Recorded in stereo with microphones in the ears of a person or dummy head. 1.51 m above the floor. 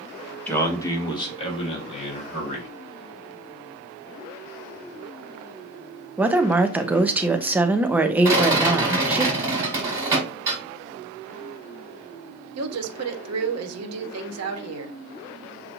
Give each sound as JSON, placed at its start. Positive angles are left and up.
{"t": 0.5, "sound": "a man speaking", "side_deg": 10, "distance_m": 1.3}
{"t": 6.2, "sound": "a woman speaking", "side_deg": -10, "distance_m": 0.6}
{"t": 8.2, "sound": "a rattle", "side_deg": -15, "distance_m": 2.0}
{"t": 12.6, "sound": "a woman speaking", "side_deg": -80, "distance_m": 1.1}